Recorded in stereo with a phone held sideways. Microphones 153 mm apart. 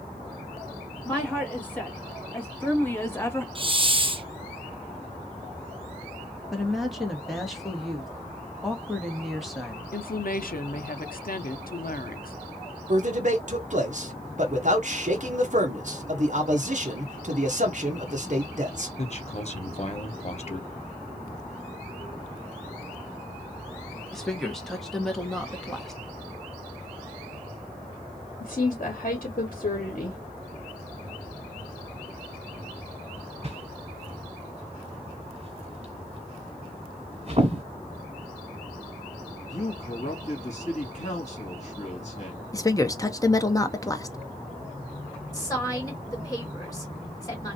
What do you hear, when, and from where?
1.1 s a woman speaking: 10° left (ahead or behind), 2 m; by 3.5 s 15° left (ahead or behind), 0.9 m
3.5 s a hiss: 35° right (ahead or behind), 0.5 m
6.5 s a woman speaking: centre (ahead or behind), 1.3 m
9.9 s a woman speaking: 70° left (ahead or behind), 0.6 m
12.9 s a man speaking: 55° right (ahead or behind), 1.0 m
19.0 s a man speaking: 45° left (ahead or behind), 0.7 m
24.1 s a woman speaking: 5° left (ahead or behind), 1.0 m
28.4 s a woman speaking: 60° left (ahead or behind), 1.1 m
33.4 s a whoosh: 40° right (ahead or behind), 1.4 m
39.5 s a man speaking: 45° left (ahead or behind), 1.8 m
42.5 s a woman speaking: 25° left (ahead or behind), 0.6 m
45.3 s a woman speaking: 25° left (ahead or behind), 2 m